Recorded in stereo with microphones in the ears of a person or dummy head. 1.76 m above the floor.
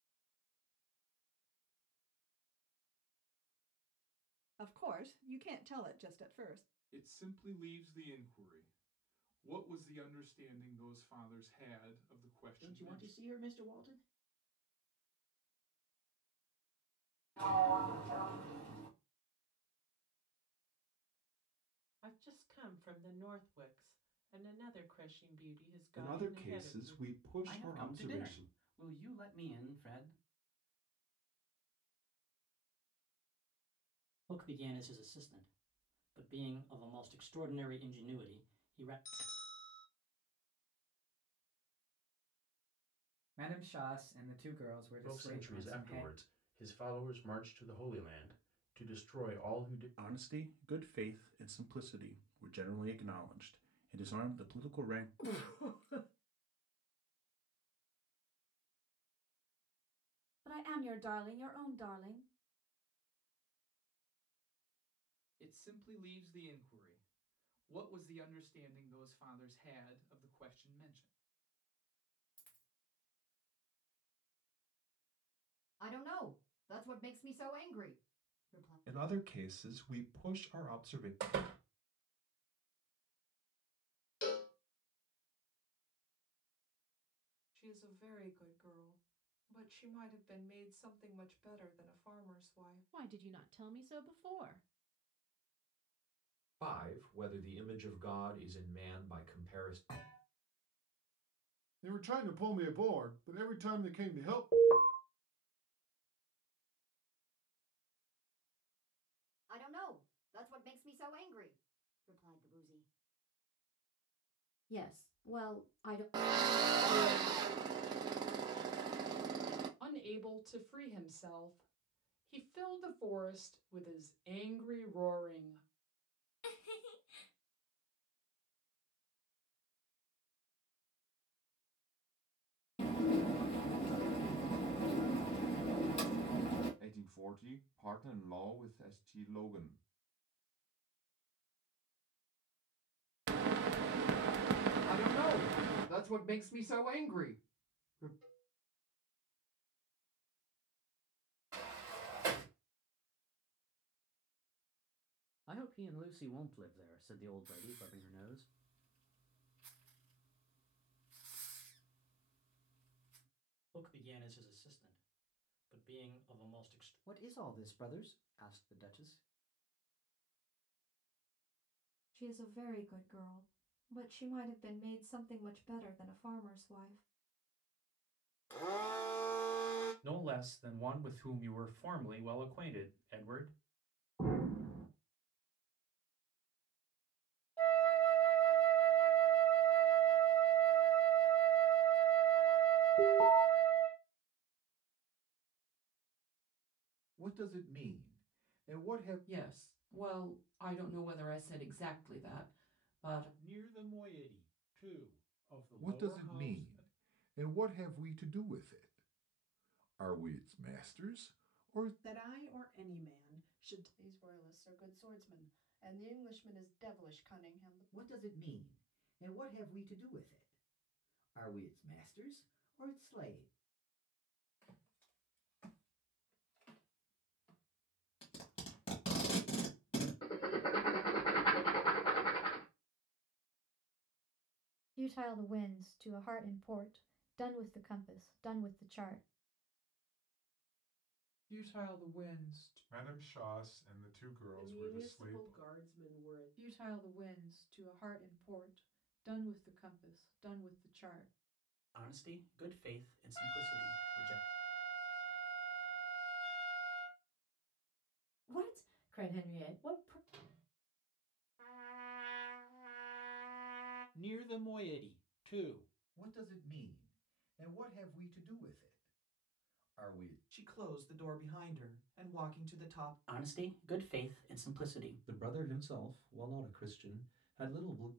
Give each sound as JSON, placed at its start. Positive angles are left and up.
{"t": 4.6, "sound": "a woman speaking", "side_deg": -45, "distance_m": 0.7}
{"t": 6.9, "sound": "a man speaking", "side_deg": -15, "distance_m": 1.9}
{"t": 12.6, "sound": "a man speaking", "side_deg": -20, "distance_m": 1.9}
{"t": 17.4, "sound": "a sliding door", "side_deg": 10, "distance_m": 2.5}
{"t": 22.0, "sound": "a woman speaking", "side_deg": -20, "distance_m": 2.5}
{"t": 26.0, "sound": "a man speaking", "side_deg": -50, "distance_m": 1.1}
{"t": 27.5, "sound": "a man speaking", "side_deg": 5, "distance_m": 2.5}
{"t": 34.3, "sound": "a man speaking", "side_deg": -20, "distance_m": 3.0}
{"t": 39.0, "sound": "a bell", "side_deg": 35, "distance_m": 0.7}
{"t": 43.4, "sound": "a man speaking", "side_deg": -30, "distance_m": 1.1}
{"t": 45.0, "sound": "a man speaking", "side_deg": 5, "distance_m": 3.5}
{"t": 50.0, "sound": "a man speaking", "side_deg": -50, "distance_m": 0.8}
{"t": 55.2, "sound": "a giggle", "side_deg": 50, "distance_m": 0.9}
{"t": 60.5, "sound": "a woman speaking", "side_deg": -15, "distance_m": 2.5}
{"t": 65.4, "sound": "a man speaking", "side_deg": -10, "distance_m": 2.0}
{"t": 72.4, "sound": "a dropped coin", "side_deg": 10, "distance_m": 1.6}
{"t": 75.8, "sound": "a woman speaking", "side_deg": 15, "distance_m": 1.8}
{"t": 78.9, "sound": "a man speaking", "side_deg": -45, "distance_m": 1.4}
{"t": 81.2, "sound": "a door slam", "side_deg": -50, "distance_m": 1.1}
{"t": 84.2, "sound": "a cowbell", "side_deg": 45, "distance_m": 1.0}
{"t": 87.5, "sound": "a woman speaking", "side_deg": -5, "distance_m": 2.0}
{"t": 92.9, "sound": "a woman speaking", "side_deg": -30, "distance_m": 0.6}
{"t": 96.6, "sound": "a man speaking", "side_deg": -5, "distance_m": 3.5}
{"t": 99.9, "sound": "a thud", "side_deg": 25, "distance_m": 1.6}
{"t": 101.8, "sound": "a man speaking", "side_deg": -50, "distance_m": 0.7}
{"t": 104.5, "sound": "an alarm", "side_deg": 10, "distance_m": 1.4}
{"t": 109.5, "sound": "a woman speaking", "side_deg": -15, "distance_m": 2.0}
{"t": 114.7, "sound": "a woman speaking", "side_deg": 45, "distance_m": 0.7}
{"t": 116.1, "sound": "a drill", "side_deg": -25, "distance_m": 0.8}
{"t": 119.8, "sound": "a woman speaking", "side_deg": 0, "distance_m": 2.0}
{"t": 126.4, "sound": "a giggle", "side_deg": 75, "distance_m": 0.6}
{"t": 132.8, "sound": "dishes clattering", "side_deg": 30, "distance_m": 1.4}
{"t": 136.8, "sound": "a man speaking", "side_deg": -5, "distance_m": 0.8}
{"t": 143.3, "sound": "a pop", "side_deg": -60, "distance_m": 0.7}
{"t": 144.9, "sound": "a woman speaking", "side_deg": 10, "distance_m": 1.4}
{"t": 148.2, "sound": "a cowbell", "side_deg": 0, "distance_m": 3.0}
{"t": 151.5, "sound": "a sliding door", "side_deg": -15, "distance_m": 2.5}
{"t": 155.5, "sound": "a man speaking", "side_deg": 0, "distance_m": 0.5}
{"t": 157.4, "sound": "a hiss", "side_deg": -20, "distance_m": 3.0}
{"t": 163.7, "sound": "a man speaking", "side_deg": 0, "distance_m": 2.5}
{"t": 167.1, "sound": "a man speaking", "side_deg": 20, "distance_m": 0.9}
{"t": 172.1, "sound": "a woman speaking", "side_deg": 10, "distance_m": 3.0}
{"t": 178.5, "sound": "a blender", "side_deg": 15, "distance_m": 0.5}
{"t": 180.0, "sound": "a man speaking", "side_deg": -20, "distance_m": 2.5}
{"t": 184.2, "sound": "an explosion", "side_deg": 0, "distance_m": 1.7}
{"t": 187.6, "sound": "a flute", "side_deg": 10, "distance_m": 0.5}
{"t": 193.0, "sound": "an alarm", "side_deg": 10, "distance_m": 1.8}
{"t": 197.2, "sound": "a man speaking", "side_deg": -10, "distance_m": 1.8}
{"t": 199.3, "sound": "a woman speaking", "side_deg": 10, "distance_m": 1.8}
{"t": 203.4, "sound": "a man speaking", "side_deg": 0, "distance_m": 1.2}
{"t": 205.8, "sound": "a man speaking", "side_deg": -50, "distance_m": 0.6}
{"t": 212.0, "sound": "a woman speaking", "side_deg": -30, "distance_m": 2.5}
{"t": 214.0, "sound": "a woman speaking", "side_deg": 0, "distance_m": 3.0}
{"t": 217.9, "sound": "a man speaking", "side_deg": 30, "distance_m": 1.4}
{"t": 224.6, "sound": "footsteps", "side_deg": 15, "distance_m": 1.8}
{"t": 228.2, "sound": "tape being pulled", "side_deg": 30, "distance_m": 1.2}
{"t": 230.2, "sound": "writing", "side_deg": 25, "distance_m": 1.0}
{"t": 235.0, "sound": "a woman speaking", "side_deg": 0, "distance_m": 0.7}
{"t": 241.5, "sound": "a woman speaking", "side_deg": 15, "distance_m": 1.4}
{"t": 242.9, "sound": "a man speaking", "side_deg": 0, "distance_m": 3.5}
{"t": 244.6, "sound": "a woman speaking", "side_deg": -5, "distance_m": 2.0}
{"t": 246.6, "sound": "a woman speaking", "side_deg": -5, "distance_m": 1.5}
{"t": 251.9, "sound": "a man speaking", "side_deg": -25, "distance_m": 2.0}
{"t": 253.3, "sound": "a trumpet", "side_deg": 20, "distance_m": 1.4}
{"t": 258.5, "sound": "a woman speaking", "side_deg": 10, "distance_m": 2.0}
{"t": 260.3, "sound": "a microwave", "side_deg": -10, "distance_m": 2.5}
{"t": 261.6, "sound": "a trumpet", "side_deg": -40, "distance_m": 1.6}
{"t": 264.1, "sound": "a man speaking", "side_deg": 25, "distance_m": 0.8}
{"t": 266.2, "sound": "a man speaking", "side_deg": 0, "distance_m": 2.5}
{"t": 270.5, "sound": "a man speaking", "side_deg": -15, "distance_m": 2.5}
{"t": 273.3, "sound": "a man speaking", "side_deg": -5, "distance_m": 1.7}
{"t": 275.3, "sound": "a man speaking", "side_deg": -30, "distance_m": 2.5}